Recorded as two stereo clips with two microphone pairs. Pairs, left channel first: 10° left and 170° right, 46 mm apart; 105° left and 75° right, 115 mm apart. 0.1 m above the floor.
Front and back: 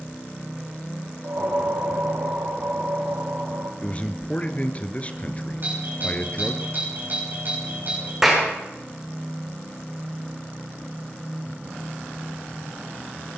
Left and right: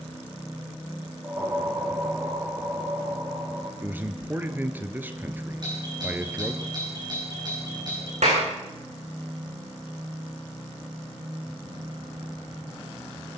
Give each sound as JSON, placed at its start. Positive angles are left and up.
{"t": 1.2, "sound": "a whoosh", "azimuth_deg": -145, "distance_m": 3.0}
{"t": 3.8, "sound": "a man speaking", "azimuth_deg": -15, "distance_m": 2.0}
{"t": 5.6, "sound": "a doorbell", "azimuth_deg": -125, "distance_m": 8.0}
{"t": 8.2, "sound": "a clap", "azimuth_deg": -90, "distance_m": 7.0}